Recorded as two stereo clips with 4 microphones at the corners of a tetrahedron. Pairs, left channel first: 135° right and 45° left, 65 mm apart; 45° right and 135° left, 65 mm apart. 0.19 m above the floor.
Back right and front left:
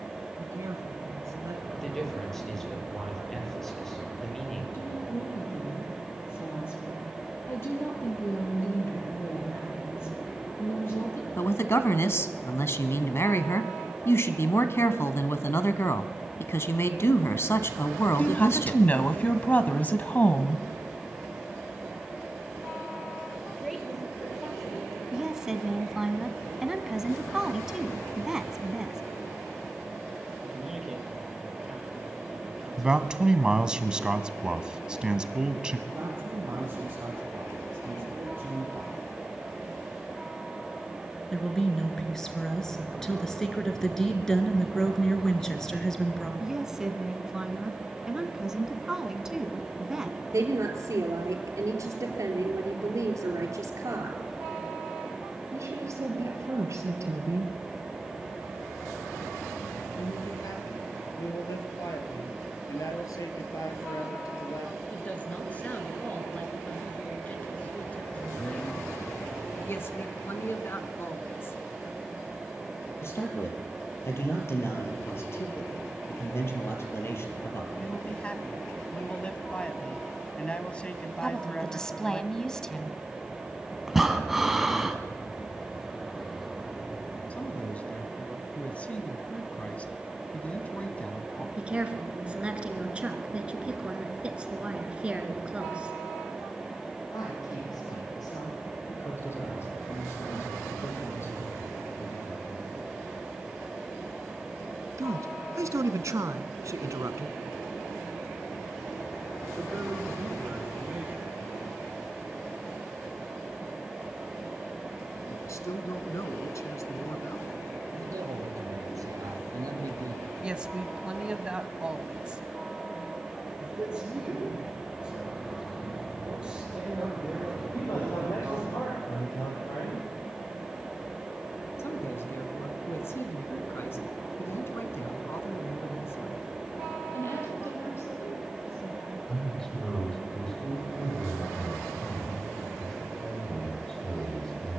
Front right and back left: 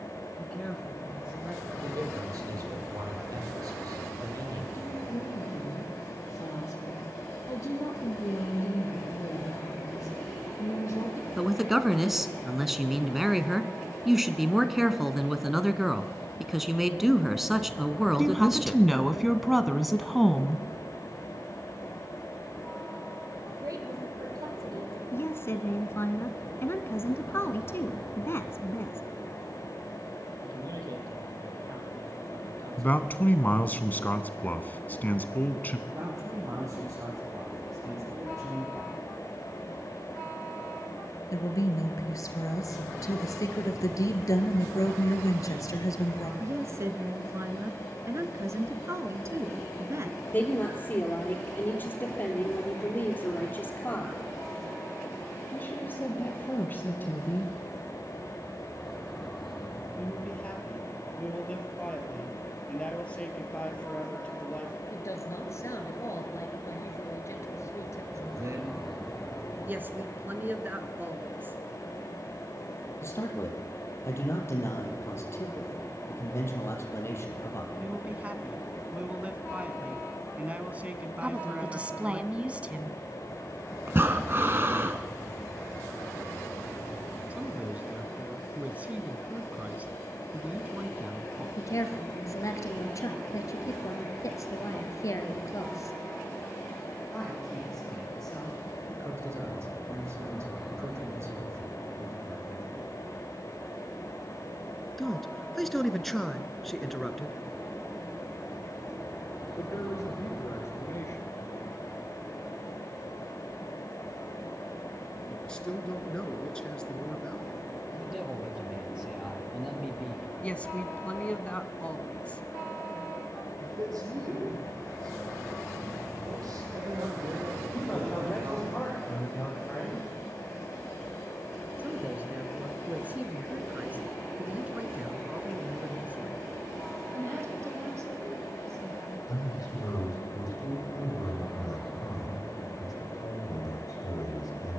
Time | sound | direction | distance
0.4 | a woman speaking | 20° left | 1.8 m
1.7 | a man speaking | 140° left | 6 m
4.7 | a woman speaking | 80° right | 6.5 m
11.4 | a man speaking | 140° right | 1.3 m
18.2 | a woman speaking | 140° right | 1.2 m
23.5 | a woman speaking | 135° left | 4.5 m
25.1 | a woman speaking | 30° right | 1.4 m
30.4 | a man speaking | 130° left | 5.5 m
32.8 | a man speaking | 20° right | 1.4 m
35.9 | a man speaking | 105° left | 7 m
41.3 | a woman speaking | 55° right | 3 m
46.4 | a woman speaking | 125° left | 2 m
50.3 | a woman speaking | 15° left | 3.5 m
55.5 | a woman speaking | 10° left | 3 m
60.0 | a man speaking | 115° right | 4 m
64.9 | a woman speaking | 70° right | 3 m
68.1 | a man speaking | 160° left | 3 m
69.7 | a woman speaking | 175° right | 1.9 m
73.0 | a man speaking | 90° right | 4.5 m
77.8 | a man speaking | 175° left | 1.5 m
81.2 | a woman speaking | 160° left | 1.1 m
83.9 | breathing | 130° left | 1.8 m
87.3 | a man speaking | 175° left | 1.2 m
91.6 | a woman speaking | 25° right | 2.5 m
97.1 | a man speaking | 125° right | 7.5 m
98.9 | a man speaking | straight behind | 6 m
105.0 | a man speaking | 40° left | 1.7 m
109.5 | a man speaking | 20° right | 3 m
115.3 | a man speaking | 115° right | 1.9 m
117.9 | a man speaking | 60° left | 3.5 m
120.4 | a woman speaking | 10° right | 1.1 m
123.6 | a man speaking | 120° left | 5.5 m
127.7 | a man speaking | 110° right | 8 m
131.8 | a man speaking | 170° right | 2 m
137.1 | a woman speaking | 175° left | 6 m
139.3 | a man speaking | 55° right | 7.5 m